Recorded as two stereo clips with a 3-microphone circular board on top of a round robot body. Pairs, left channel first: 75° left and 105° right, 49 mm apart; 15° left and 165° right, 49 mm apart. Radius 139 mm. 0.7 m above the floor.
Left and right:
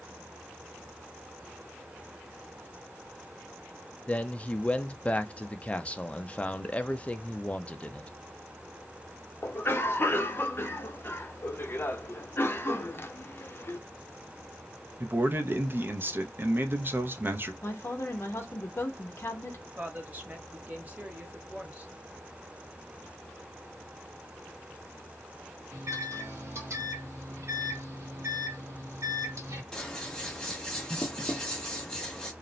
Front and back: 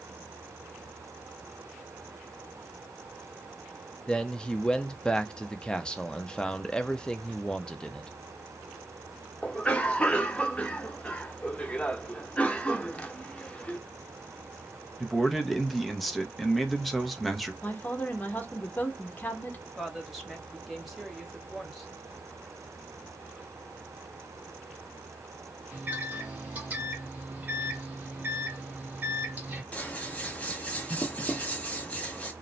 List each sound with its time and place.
4.1 s a man speaking: 65° left, 0.6 m
9.4 s a cough: 70° left, 0.9 m
15.0 s a man speaking: 70° right, 0.7 m
17.6 s a woman speaking: 65° left, 0.8 m
19.8 s a woman speaking: 75° right, 1.2 m
25.7 s a microwave: 110° right, 1.2 m
29.7 s scissors: 15° left, 1.0 m